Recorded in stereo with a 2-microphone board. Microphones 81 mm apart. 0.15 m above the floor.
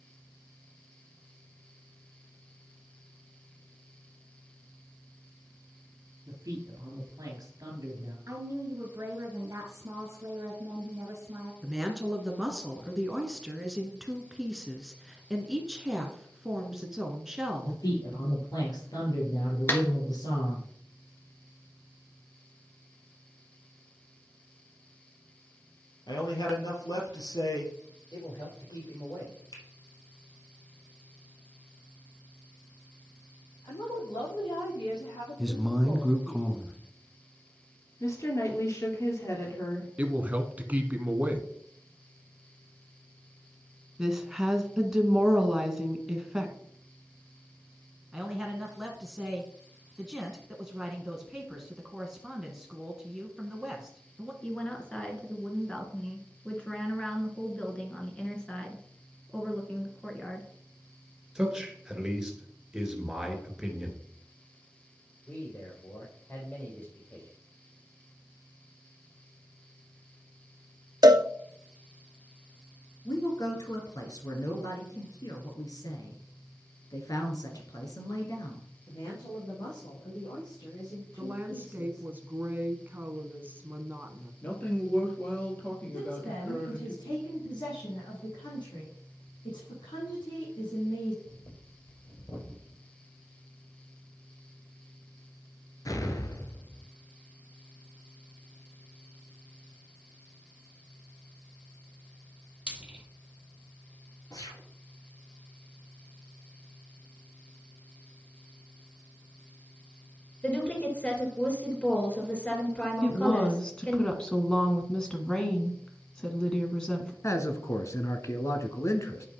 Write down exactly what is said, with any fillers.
The feet on the planks thundered now. I knew you were braver than that small slayer of men who never smiled. The mantle of the mussel or the oyster is in two pieces, and each half forms its own shell. The feet on the planks thundered now to the rhythm of the song. I only had enough left to say, it will help to keep him awake. Another lovely idea to have a His mind grew calmer. Mister Knightley shook his head at her. It will help to keep him awake. This has a demoralizing effect. I only had enough left to say, the gent that was writing those papers to the correspondence school to you from the West. He went outside to the wooden balcony, which ran around the whole building on the inner side, overlooking the courtyard. Such, at least, is my opinion. We, therefore, had many disputations. We will go to a place where nobody can hear what we say. They found such a place and lay down. The mantle of the mussel and the oyster is in The landscape was gray, colorless, monotonous. Nothing worthwhile talking Since about. Then, it has taken possession of the country. Its fecundity is amazing. The duplicate set of worsted bowls of the seven primal it colors. It was to put up so long with Mister Rain, said Lydia resentfully. As, of course, in archaeological interest.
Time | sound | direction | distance
6.3 | a man speaking | 45° right (ahead or behind) | 3 m
8.3 | a woman speaking | 35° right (ahead or behind) | 2 m
11.6 | a woman speaking | 5° right (ahead or behind) | 1.5 m
17.6 | a man speaking | 60° left (ahead or behind) | 4.5 m
19.7 | a snare drum | 30° left (ahead or behind) | 1.8 m
26.1 | a man speaking | 65° left (ahead or behind) | 3 m
28.1 | a man speaking | 60° left (ahead or behind) | 4.5 m
29.5 | a finger snap | 60° left (ahead or behind) | 3 m
33.6 | a woman speaking | 80° left | 5 m
35.4 | a man speaking | centre (ahead or behind) | 1.2 m
38.0 | a woman speaking | 40° left (ahead or behind) | 3 m
40.0 | a man speaking | 20° right (ahead or behind) | 1.2 m
44.0 | a woman speaking | 5° right (ahead or behind) | 1.7 m
48.1 | a man speaking | 10° right (ahead or behind) | 1.5 m
54.4 | a woman speaking | 15° left (ahead or behind) | 2.5 m
61.4 | a man speaking | 10° right (ahead or behind) | 2.5 m
65.3 | a man speaking | 30° left (ahead or behind) | 4.5 m
71.0 | a cowbell | 60° right (ahead or behind) | 0.7 m
73.0 | a woman speaking | 55° left (ahead or behind) | 2.5 m
78.9 | a woman speaking | 60° left (ahead or behind) | 6 m
81.2 | a woman speaking | 25° right (ahead or behind) | 1.2 m
84.4 | a man speaking | 25° left (ahead or behind) | 3.5 m
85.9 | a woman speaking | 80° left | 7 m
91.2 | breathing | 60° left (ahead or behind) | 3 m
95.8 | an explosion | 50° left (ahead or behind) | 0.8 m
102.7 | frying | 15° right (ahead or behind) | 1.3 m
104.3 | a gunshot | 50° left (ahead or behind) | 5.5 m
110.4 | a woman speaking | 15° left (ahead or behind) | 3 m
113.0 | a woman speaking | 10° left (ahead or behind) | 1.5 m
117.2 | a man speaking | 40° left (ahead or behind) | 1.3 m